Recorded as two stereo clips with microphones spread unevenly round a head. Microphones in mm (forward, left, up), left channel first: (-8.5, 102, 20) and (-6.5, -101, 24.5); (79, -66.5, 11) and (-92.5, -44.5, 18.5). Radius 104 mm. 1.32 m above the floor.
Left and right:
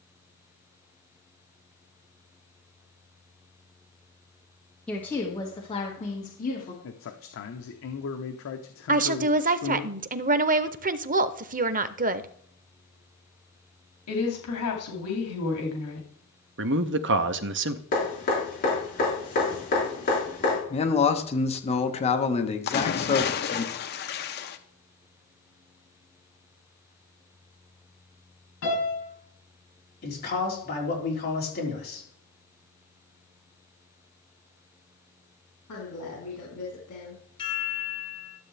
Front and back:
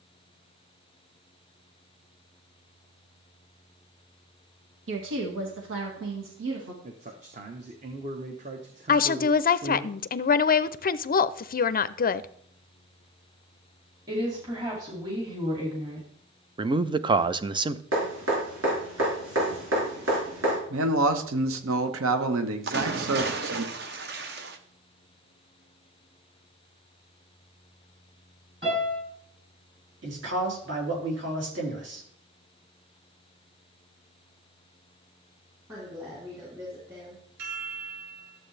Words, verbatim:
Here, too, was the Flower Queen's beautiful. At such times, the angler may try to tempt I shall do as I threatened, and run away with Prince Wolf if you are not good. It is perhaps we who are ignorant. Remove the cause and the symptom. Men lost in the snow travel in exact circles. Is caused by what we call a stimulus. I'm glad we don't visit them.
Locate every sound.
4.9 s a woman speaking: 175° left, 1.8 m; by 6.7 s 135° left, 2 m
6.8 s a man speaking: 115° left, 0.9 m
8.9 s a woman speaking: 40° right, 0.6 m
14.1 s a woman speaking: 100° left, 2.5 m
16.6 s a man speaking: 125° right, 0.7 m
17.9 s dripping: 140° left, 5.5 m
20.7 s a man speaking: 150° left, 1.1 m
22.7 s a splash: 130° left, 0.9 m
28.6 s a piano: 110° left, 7 m
30.0 s a man speaking: 135° left, 4 m
35.7 s a woman speaking: 100° left, 3.5 m
37.4 s a chime: 155° left, 3.5 m